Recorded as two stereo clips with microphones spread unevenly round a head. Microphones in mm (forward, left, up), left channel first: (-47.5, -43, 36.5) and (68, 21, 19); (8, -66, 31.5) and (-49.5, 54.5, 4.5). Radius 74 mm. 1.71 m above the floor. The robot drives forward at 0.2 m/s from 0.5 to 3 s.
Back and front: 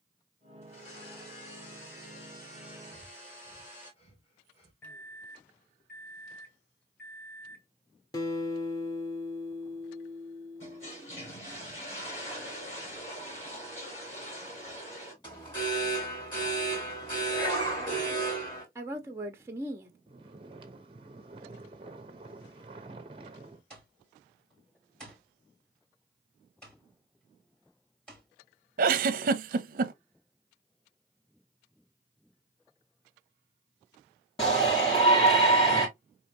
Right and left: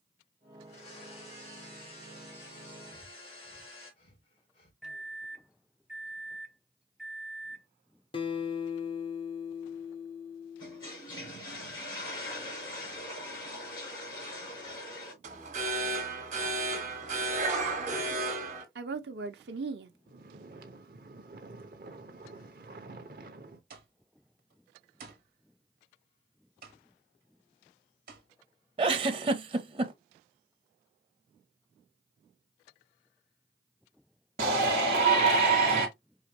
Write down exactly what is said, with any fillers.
I wrote the word fini.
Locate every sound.
0.6 s a blender: 110° right, 3 m; by 3.9 s 115° right, 3.5 m
2.9 s breathing: 105° right, 1.8 m
4.8 s a microwave: 135° right, 0.6 m
8.1 s a guitar: 100° right, 0.8 m
10.6 s a toilet flushing: 115° right, 4 m
15.2 s an alarm: 150° left, 2.5 m
18.8 s a woman speaking: 105° left, 0.9 m
20.1 s snoring: 85° left, 0.7 m
23.7 s an alarm clock: 130° left, 1.7 m
28.8 s a giggle: 60° left, 0.6 m
34.4 s a shout: 155° left, 1.6 m